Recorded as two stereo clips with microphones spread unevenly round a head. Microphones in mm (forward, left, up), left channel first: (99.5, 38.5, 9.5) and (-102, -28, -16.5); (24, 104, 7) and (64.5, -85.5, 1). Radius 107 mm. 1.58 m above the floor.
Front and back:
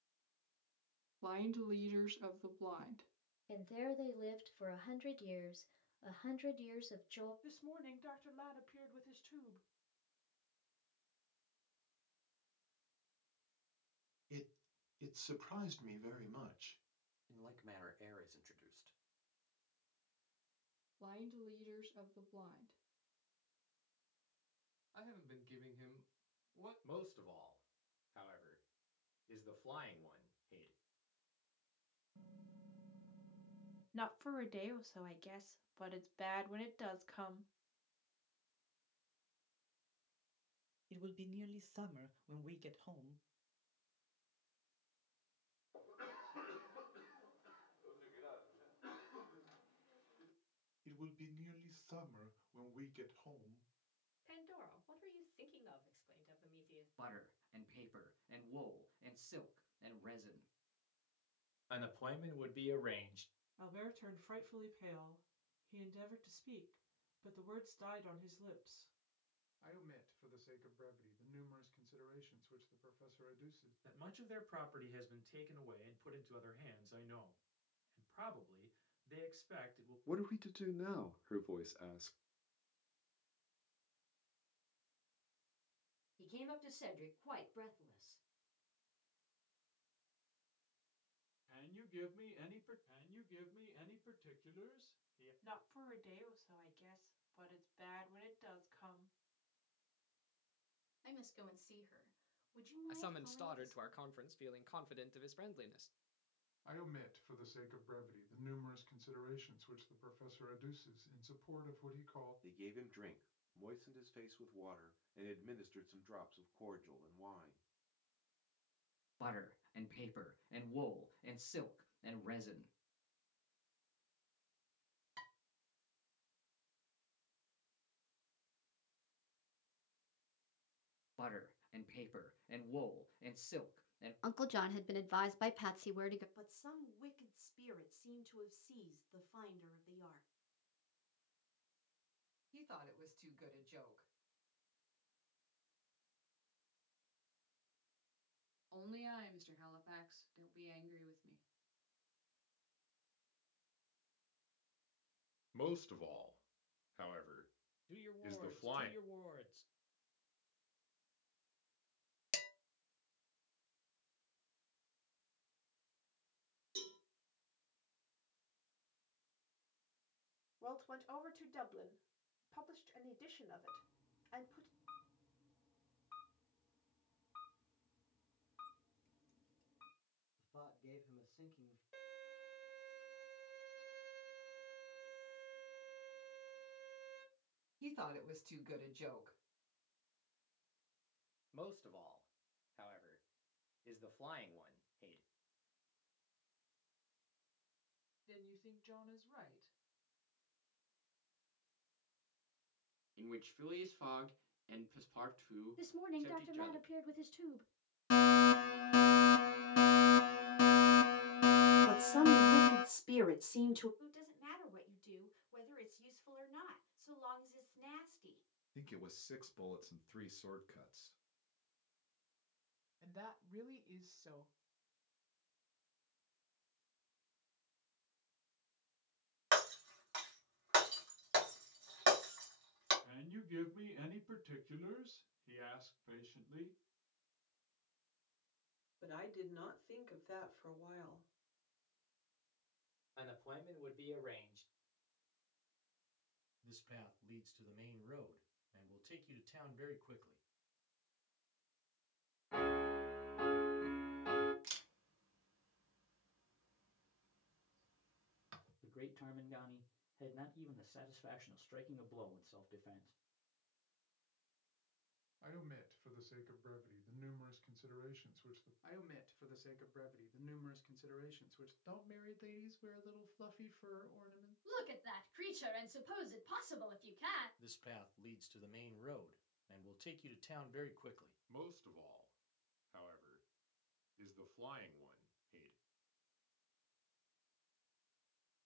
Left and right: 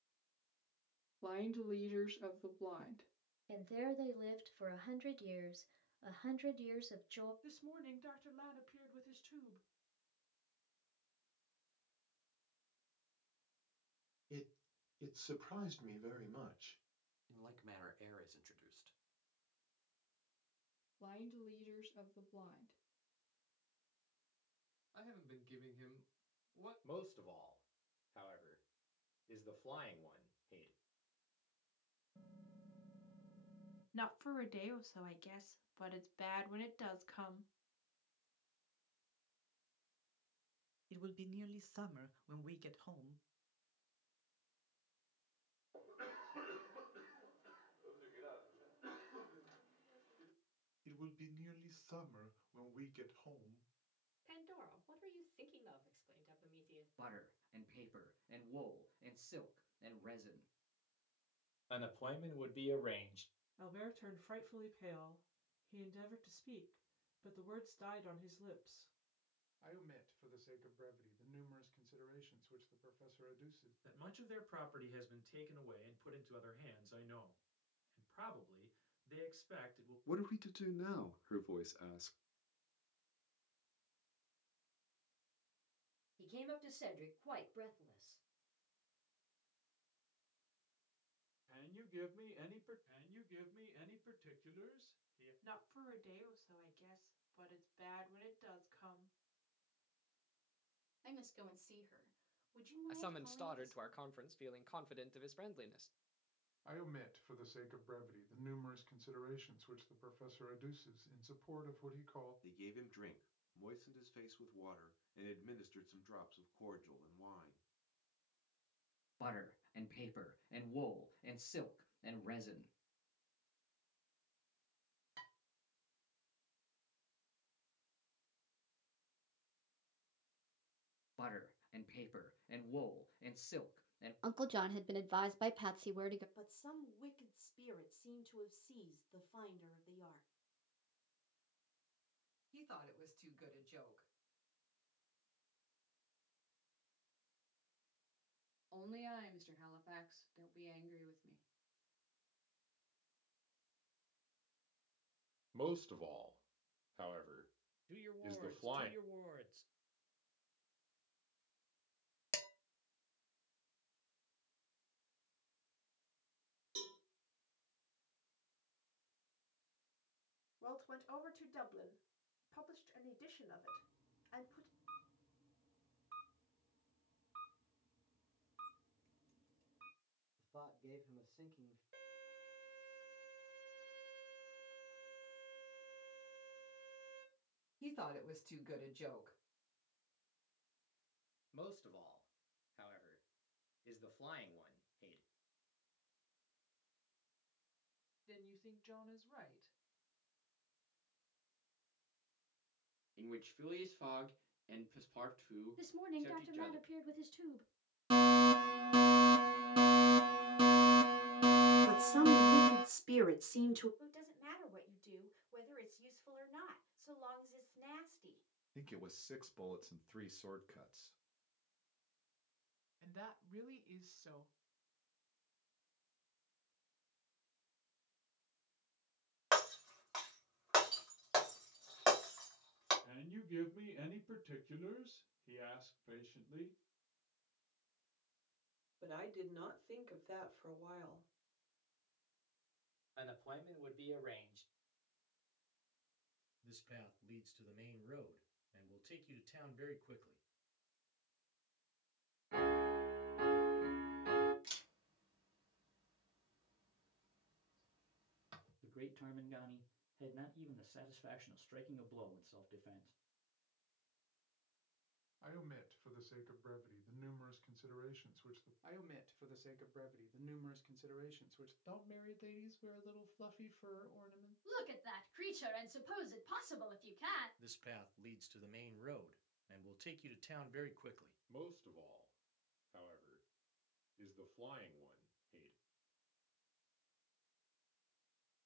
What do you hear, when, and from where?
1.2 s a woman speaking: 170° right, 0.6 m
3.5 s a woman speaking: 40° right, 0.9 m
7.4 s a woman speaking: 65° right, 1.3 m
14.3 s a man speaking: 150° right, 1.1 m
17.3 s a man speaking: 85° right, 1.0 m
21.0 s a woman speaking: 130° left, 0.6 m
24.9 s a man speaking: 120° right, 1.4 m
26.8 s a man speaking: 30° left, 1.0 m
32.1 s typing on a keyboard: 160° right, 1.1 m
33.9 s a woman speaking: 110° left, 0.6 m
40.9 s a man speaking: 100° right, 0.5 m
45.7 s a cough: 20° right, 2.0 m
50.9 s a man speaking: 95° right, 1.2 m
54.2 s a woman speaking: 25° right, 1.9 m
57.0 s a man speaking: 130° right, 1.0 m
61.7 s a man speaking: 40° left, 1.0 m
63.6 s a woman speaking: 160° right, 1.3 m
69.6 s a man speaking: 30° right, 1.7 m
73.8 s a man speaking: 115° right, 1.4 m
80.1 s a man speaking: 105° left, 0.7 m
86.2 s a woman speaking: 40° right, 1.9 m
91.5 s a man speaking: 5° right, 1.7 m
92.9 s a man speaking: 50° right, 1.8 m
95.4 s a woman speaking: 70° right, 2 m
101.0 s a woman speaking: 30° right, 1.9 m
102.9 s a man speaking: 15° left, 0.5 m
106.7 s a man speaking: 5° left, 1.5 m
112.4 s a man speaking: 115° left, 0.6 m
119.2 s a man speaking: 55° left, 0.8 m
125.2 s dishes clattering: 120° right, 1.0 m
131.2 s a man speaking: 65° left, 0.7 m
134.2 s a woman speaking: 10° right, 0.6 m
136.3 s a woman speaking: 35° left, 1.0 m
142.5 s a woman speaking: 110° right, 1.5 m
148.7 s a woman speaking: 135° right, 1.1 m
155.5 s a man speaking: 10° right, 0.8 m
157.9 s a man speaking: 35° right, 0.7 m
162.3 s dishes clattering: 35° left, 0.7 m
166.8 s a cowbell: 110° right, 1.3 m
170.6 s a woman speaking: 90° left, 1.0 m
173.7 s a camera shutter: 60° right, 2.5 m
180.4 s a man speaking: 5° right, 1.3 m
181.9 s a violin: 65° right, 1.8 m
187.8 s a woman speaking: 165° right, 1.1 m
191.5 s a man speaking: 95° left, 0.8 m
198.3 s a woman speaking: 10° left, 1.7 m
203.2 s a man speaking: 135° right, 1.0 m
205.8 s a woman speaking: 40° right, 1.6 m
208.1 s a fire alarm: 20° right, 1.4 m
211.8 s a woman speaking: 50° right, 1.4 m
214.0 s a woman speaking: straight ahead, 1.9 m
218.8 s a man speaking: 5° left, 0.7 m
223.0 s a woman speaking: 85° right, 0.7 m
229.5 s breaking glass: 170° right, 1.3 m
233.0 s a man speaking: 140° right, 1.1 m
239.0 s a woman speaking: 15° right, 2 m
243.2 s a man speaking: 60° right, 2 m
246.6 s a man speaking: 130° right, 1.5 m
252.5 s a piano: 60° right, 1.0 m
254.6 s a camera shutter: 145° right, 0.9 m
258.8 s a man speaking: 60° right, 1.0 m
265.4 s a man speaking: 110° right, 1.5 m
268.8 s a man speaking: 20° right, 1.3 m
271.9 s a woman speaking: 45° left, 1.1 m
274.6 s a woman speaking: 120° right, 1.4 m
277.6 s a man speaking: 45° right, 0.6 m
281.5 s a man speaking: 145° right, 0.7 m